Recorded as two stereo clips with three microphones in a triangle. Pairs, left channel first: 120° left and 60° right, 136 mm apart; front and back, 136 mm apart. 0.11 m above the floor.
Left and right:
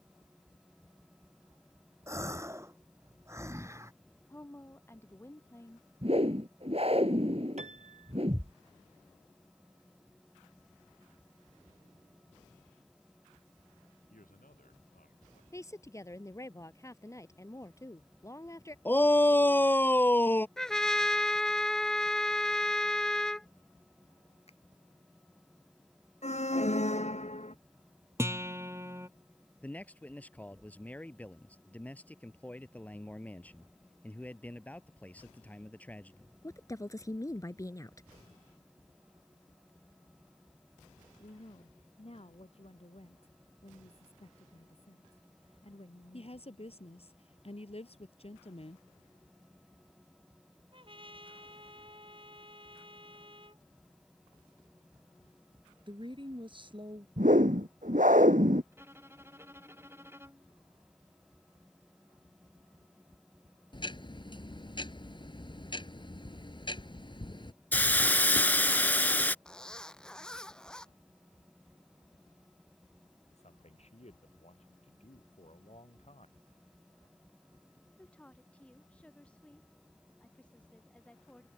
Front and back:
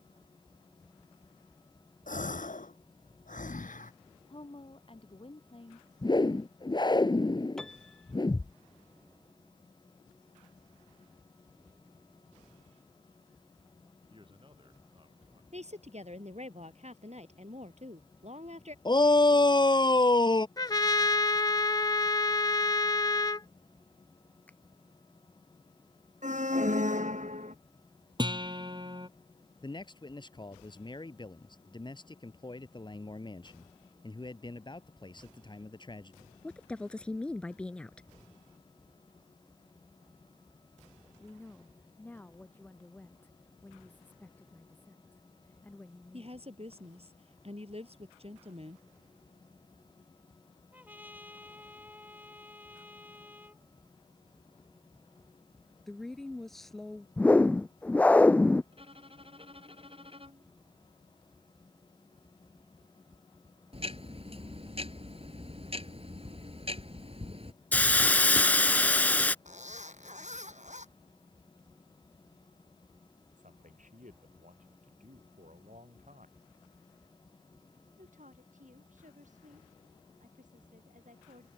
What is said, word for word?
Homo and Gwynplaine. They sit together in the Raybog half the night and more too. Long after. Oh! The next witness called was Mary Billings, domestic employed at the Langmore Mansion, and who had been about the place at the time of the tragedy. What the devil does he mean by being out? We know now what you underwent when you suspected my descent, and when you... He has a business, and he lives with gentlemen. The reading was slow. Who taught it to you, Sugar Sweet? I persisted as I poured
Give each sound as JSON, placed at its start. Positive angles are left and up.
{"t": 2.1, "sound": "a gasp", "azimuth_deg": 10}
{"t": 4.3, "sound": "a woman speaking", "azimuth_deg": 50}
{"t": 6.0, "sound": "a whoosh", "azimuth_deg": -45}
{"t": 7.6, "sound": "a piano", "azimuth_deg": -85}
{"t": 14.1, "sound": "a man speaking", "azimuth_deg": 125}
{"t": 15.5, "sound": "a woman speaking", "azimuth_deg": -175}
{"t": 18.9, "sound": "a shout", "azimuth_deg": 50}
{"t": 20.6, "sound": "a trumpet", "azimuth_deg": 35}
{"t": 24.5, "sound": "a finger snap", "azimuth_deg": 80}
{"t": 26.2, "sound": "an alarm", "azimuth_deg": 155}
{"t": 28.2, "sound": "a guitar", "azimuth_deg": -130}
{"t": 29.6, "sound": "a man speaking", "azimuth_deg": 45}
{"t": 36.4, "sound": "a woman speaking", "azimuth_deg": 75}
{"t": 41.2, "sound": "a woman speaking", "azimuth_deg": 75}
{"t": 46.1, "sound": "a woman speaking", "azimuth_deg": 150}
{"t": 50.7, "sound": "a trumpet", "azimuth_deg": -105}
{"t": 55.9, "sound": "a woman speaking", "azimuth_deg": -85}
{"t": 57.2, "sound": "a whoosh", "azimuth_deg": -80}
{"t": 58.7, "sound": "a violin", "azimuth_deg": -135}
{"t": 63.7, "sound": "ticking", "azimuth_deg": 160}
{"t": 67.7, "sound": "a hiss", "azimuth_deg": 60}
{"t": 69.5, "sound": "a zipper", "azimuth_deg": -155}
{"t": 73.4, "sound": "a man speaking", "azimuth_deg": 160}
{"t": 78.0, "sound": "a woman speaking", "azimuth_deg": -160}